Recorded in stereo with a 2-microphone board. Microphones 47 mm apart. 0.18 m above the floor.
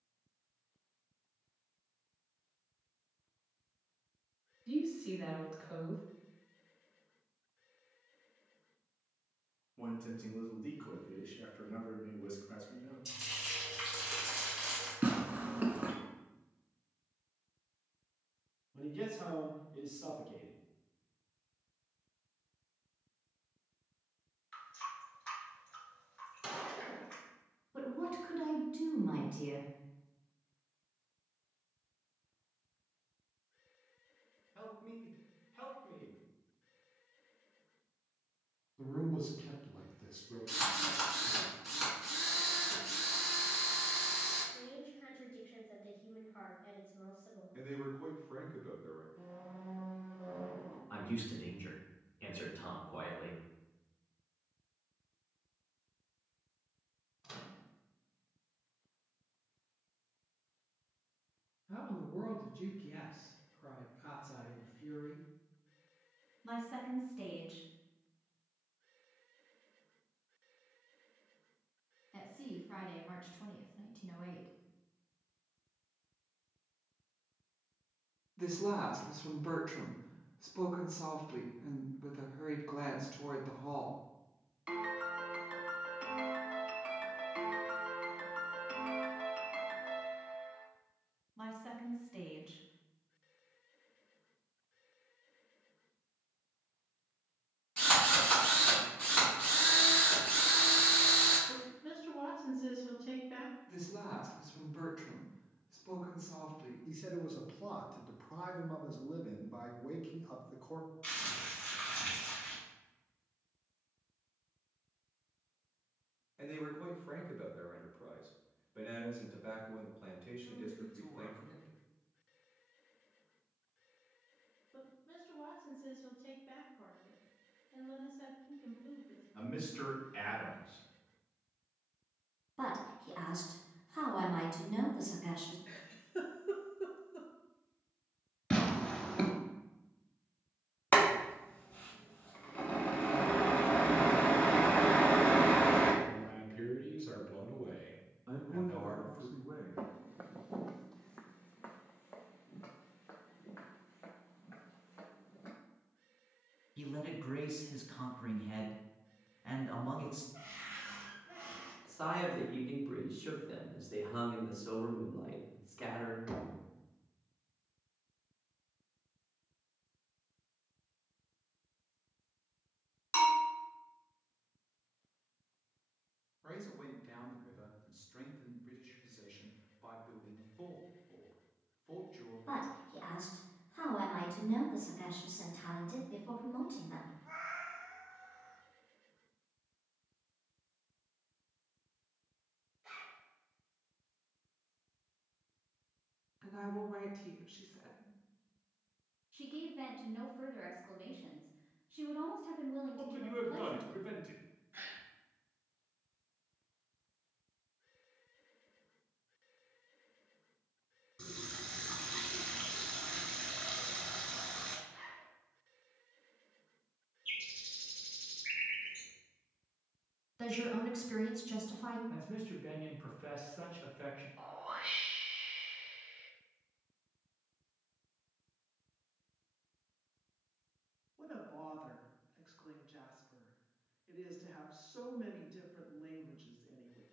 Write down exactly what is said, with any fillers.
Do you see that old cove? One tempting little decoy fish after another may whisk past your nose. When he gets home, it is suffocating. But what could I do, my dear? Help me! Help me! The room was kept like this, broken. Strange contradictions of the human heart at its most sublime. And they were quite frank about their ideas. I'm used to danger, answered Tom quietly. How in the world did you guess? Cried Kotzai in a fury. My second stage. At sea, Friday, March twentieth, nineteen oh eight. This last was from Bertram, spoken softly and with a hurried glance toward the hall. My second stage. But Mister Watson says he'll take back... This last was from Bertram, spoken softly. He said it was a plot to deprive him of his living by waking up the corp... And they were quite frank about their enterprise. Bananas and tobacco in the plantation district reclaimed from them. But Mister Watson says he'll take back part of it and let us have pink and blue for the... A Mister Adams. But, he asked, how am I to know the sagacious... All my impurities are blown away. I am going and thou art a free way. He let it grace his conquering head, and among its... sigh of the evening breeze shook them as they hung in the silver moonlight, scattered... Fraser went down the river and strengthened British possession by building a fourth fort, Fort George. But, he asked, how am I to know the sagacious and talented before promoting them? And I will write to you, she said. She gave vent to no further exclamations. She would almost have been willing to connect pleasure with... What could you have done to prevent it? Does your own experience justify... Has Mister Benyon professed such affection? Oh, what a bother, exclaimed Jasper. It is to have so many different languages anyway.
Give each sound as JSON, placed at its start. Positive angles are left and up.
{"t": 4.7, "sound": "a woman speaking", "side_deg": -20, "distance_m": 1.2}
{"t": 9.8, "sound": "a man speaking", "side_deg": 20, "distance_m": 1.5}
{"t": 13.1, "sound": "frying", "side_deg": -5, "distance_m": 2.0}
{"t": 15.0, "sound": "tearing paper", "side_deg": -35, "distance_m": 0.6}
{"t": 18.7, "sound": "a man speaking", "side_deg": -20, "distance_m": 1.3}
{"t": 24.5, "sound": "a running tap", "side_deg": 20, "distance_m": 1.6}
{"t": 26.4, "sound": "a gunshot", "side_deg": -15, "distance_m": 1.6}
{"t": 27.7, "sound": "a woman speaking", "side_deg": -30, "distance_m": 1.6}
{"t": 34.5, "sound": "a man speaking", "side_deg": 20, "distance_m": 1.9}
{"t": 38.8, "sound": "a man speaking", "side_deg": 20, "distance_m": 1.1}
{"t": 40.5, "sound": "a drill", "side_deg": 0, "distance_m": 2.0}
{"t": 44.5, "sound": "a woman speaking", "side_deg": 25, "distance_m": 1.1}
{"t": 47.5, "sound": "a man speaking", "side_deg": -35, "distance_m": 1.8}
{"t": 49.1, "sound": "a squeak", "side_deg": -35, "distance_m": 1.1}
{"t": 50.9, "sound": "a man speaking", "side_deg": 45, "distance_m": 1.4}
{"t": 57.2, "sound": "a microwave", "side_deg": -10, "distance_m": 1.2}
{"t": 61.7, "sound": "a woman speaking", "side_deg": 50, "distance_m": 2.0}
{"t": 66.4, "sound": "a woman speaking", "side_deg": -5, "distance_m": 1.7}
{"t": 72.1, "sound": "a woman speaking", "side_deg": 25, "distance_m": 1.3}
{"t": 78.4, "sound": "a woman speaking", "side_deg": 5, "distance_m": 1.9}
{"t": 84.7, "sound": "a piano", "side_deg": -25, "distance_m": 0.6}
{"t": 91.4, "sound": "a woman speaking", "side_deg": -15, "distance_m": 1.1}
{"t": 97.8, "sound": "a drill", "side_deg": 20, "distance_m": 2.0}
{"t": 101.5, "sound": "a woman speaking", "side_deg": -10, "distance_m": 1.3}
{"t": 103.7, "sound": "a woman speaking", "side_deg": -5, "distance_m": 2.0}
{"t": 106.8, "sound": "a man speaking", "side_deg": 5, "distance_m": 1.1}
{"t": 111.0, "sound": "crumpling", "side_deg": 25, "distance_m": 1.4}
{"t": 116.4, "sound": "a man speaking", "side_deg": -25, "distance_m": 1.6}
{"t": 120.4, "sound": "a man speaking", "side_deg": 20, "distance_m": 1.2}
{"t": 124.7, "sound": "a woman speaking", "side_deg": 35, "distance_m": 1.4}
{"t": 129.3, "sound": "a man speaking", "side_deg": 15, "distance_m": 1.8}
{"t": 132.6, "sound": "a woman speaking", "side_deg": -10, "distance_m": 1.2}
{"t": 135.7, "sound": "a giggle", "side_deg": 20, "distance_m": 0.7}
{"t": 138.5, "sound": "tearing paper", "side_deg": 20, "distance_m": 0.8}
{"t": 140.9, "sound": "boiling", "side_deg": 35, "distance_m": 0.9}
{"t": 146.1, "sound": "a man speaking", "side_deg": 20, "distance_m": 1.1}
{"t": 148.3, "sound": "a man speaking", "side_deg": -45, "distance_m": 1.5}
{"t": 149.8, "sound": "footsteps", "side_deg": -55, "distance_m": 0.6}
{"t": 156.8, "sound": "a man speaking", "side_deg": 10, "distance_m": 1.2}
{"t": 160.3, "sound": "a cupboard door", "side_deg": -50, "distance_m": 1.7}
{"t": 161.8, "sound": "a man speaking", "side_deg": -5, "distance_m": 1.5}
{"t": 166.3, "sound": "knocking", "side_deg": -20, "distance_m": 1.0}
{"t": 173.1, "sound": "a bell", "side_deg": 55, "distance_m": 1.4}
{"t": 176.4, "sound": "a man speaking", "side_deg": -5, "distance_m": 1.5}
{"t": 182.5, "sound": "a woman speaking", "side_deg": 30, "distance_m": 1.5}
{"t": 187.2, "sound": "a cat meowing", "side_deg": 5, "distance_m": 1.6}
{"t": 192.8, "sound": "a zipper", "side_deg": -10, "distance_m": 1.8}
{"t": 196.4, "sound": "a woman speaking", "side_deg": 0, "distance_m": 1.4}
{"t": 199.3, "sound": "a woman speaking", "side_deg": -30, "distance_m": 1.3}
{"t": 203.0, "sound": "a man speaking", "side_deg": -20, "distance_m": 1.0}
{"t": 204.7, "sound": "a gasp", "side_deg": -50, "distance_m": 0.5}
{"t": 211.2, "sound": "a running tap", "side_deg": 15, "distance_m": 1.0}
{"t": 214.9, "sound": "a zipper", "side_deg": 0, "distance_m": 1.9}
{"t": 217.2, "sound": "a bird", "side_deg": -30, "distance_m": 1.4}
{"t": 220.4, "sound": "a woman speaking", "side_deg": 0, "distance_m": 1.2}
{"t": 222.1, "sound": "a man speaking", "side_deg": -35, "distance_m": 1.5}
{"t": 224.4, "sound": "a whoosh", "side_deg": -25, "distance_m": 0.6}
{"t": 231.2, "sound": "a woman speaking", "side_deg": -15, "distance_m": 1.1}